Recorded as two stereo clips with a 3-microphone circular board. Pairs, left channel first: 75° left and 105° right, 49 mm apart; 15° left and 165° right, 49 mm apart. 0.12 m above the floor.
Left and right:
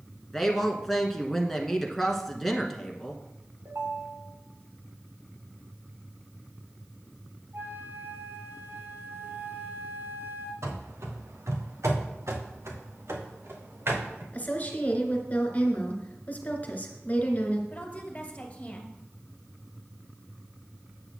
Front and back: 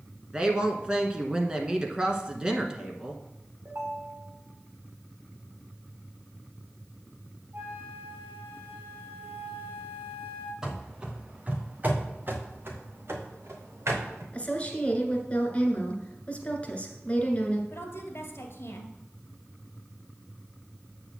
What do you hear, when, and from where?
0.3 s a woman speaking: 150° left, 1.1 m
3.6 s a ringtone: 125° right, 4 m
7.5 s a flute: 125° right, 2.5 m
10.6 s running footsteps: 90° right, 2 m; by 14.2 s 140° right, 3 m
14.3 s a woman speaking: 55° left, 1.8 m
17.7 s a woman speaking: 15° left, 2 m